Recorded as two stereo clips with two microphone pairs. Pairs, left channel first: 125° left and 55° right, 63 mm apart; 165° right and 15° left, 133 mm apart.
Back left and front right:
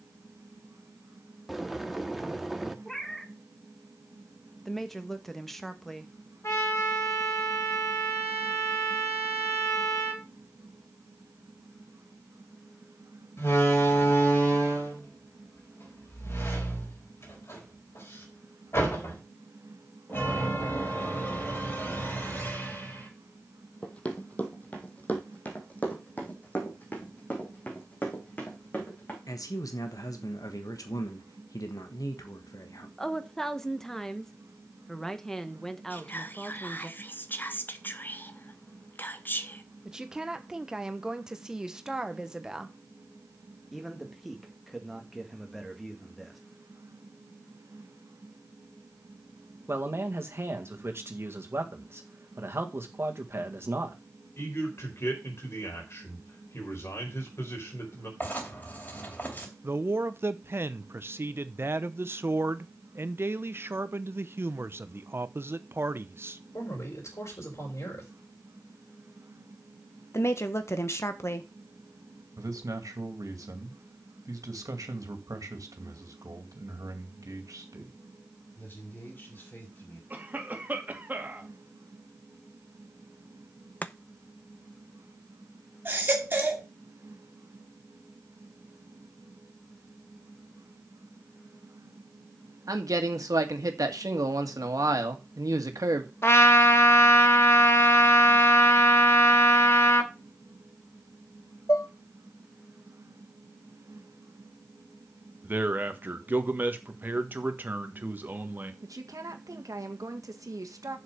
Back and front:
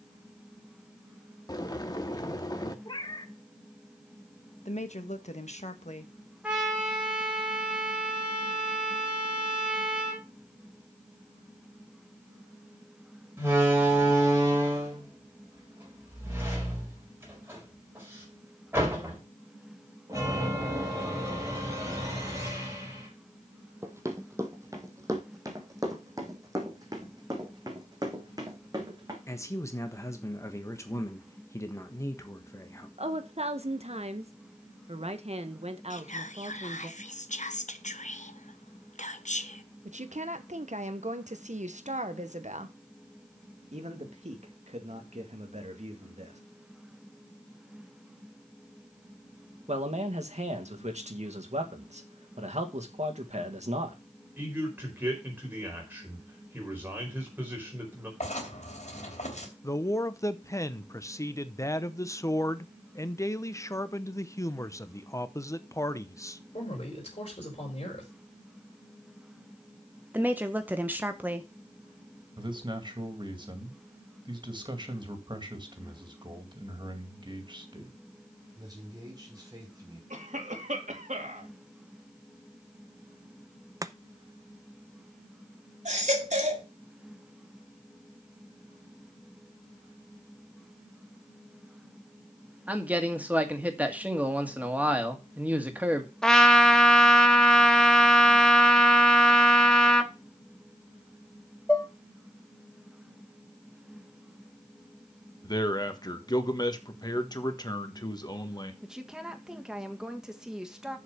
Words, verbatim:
The Major looked at him sharply. As he was now the husband of a rich woman, he did not need to work very hard. Oh, a thousand times. Her right hand went out in a faltering gesture. Your life is just a dream, don't you? But you cannot think I am going to see you starve, Isabel. Even the Peak could not give him a better view than this. Well, a man has hands with which to use as weapons, but a helpless quadruped is not. Eager to get into the action, he resigned his position at the mill. The war of the pen preceded that of the sword, and daily sharpened the humors of the opposite parties. Formerly, its course was upon the earth. The Major looked at him sharply. For this natural reason, these discussions were precious to Missus Gold in her engaged state. As engaged is faith to me. I'm getting so I can hit that shingle once in a while and use a curb. Thereafter, Gilgamesh prepared to return to his own land. But you cannot think I am going to see you stop.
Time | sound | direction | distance
1.5 | boiling | 135° right | 1.0 m
2.9 | a cat meowing | 155° right | 1.1 m
4.7 | a woman speaking | 145° right | 1.3 m
6.4 | a trumpet | 95° left | 4 m
13.4 | a door slam | 85° left | 5 m
20.1 | a chime | 75° left | 5.5 m
23.8 | running footsteps | 70° left | 1.9 m
29.3 | a man speaking | 125° left | 1.2 m
33.0 | a woman speaking | 45° left | 1.2 m
35.9 | whispering | 175° right | 1.0 m
39.9 | a woman speaking | 25° left | 1.2 m
43.7 | a man speaking | 35° left | 2 m
49.7 | a man speaking | 10° right | 2 m
54.4 | a man speaking | 85° left | 5 m
58.2 | writing | 175° right | 3 m
59.6 | a man speaking | 100° right | 0.8 m
66.5 | a man speaking | 155° left | 4.5 m
70.1 | a woman speaking | 90° left | 1.4 m
72.4 | a man speaking | 35° right | 2 m
78.5 | a man speaking | 70° left | 5 m
80.1 | a cough | 5° left | 2.5 m
83.8 | chopping | 70° left | 0.6 m
85.8 | a baby crying | straight ahead | 2.5 m
92.7 | a man speaking | 65° right | 1.8 m
96.2 | a trumpet | 110° left | 1.1 m
101.7 | dishes clattering | 115° left | 1.1 m
105.4 | a man speaking | 110° right | 1.4 m
108.8 | a woman speaking | 70° right | 1.6 m